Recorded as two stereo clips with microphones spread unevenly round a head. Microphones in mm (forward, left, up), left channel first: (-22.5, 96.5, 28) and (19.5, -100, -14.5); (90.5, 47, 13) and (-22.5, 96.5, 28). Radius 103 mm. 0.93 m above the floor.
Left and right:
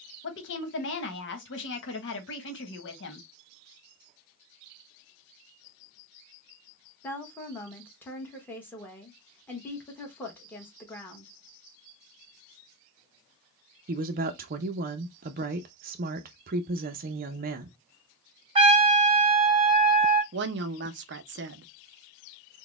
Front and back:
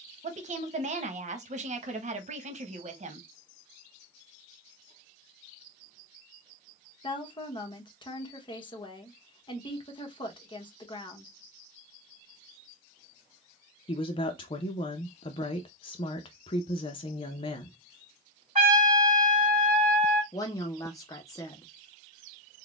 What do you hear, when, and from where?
0.2 s a woman speaking: 135° left, 1.1 m
7.0 s a woman speaking: 15° left, 1.2 m
13.9 s a woman speaking: 60° right, 0.5 m
18.6 s a trumpet: 140° right, 1.9 m
20.3 s a woman speaking: 85° right, 0.6 m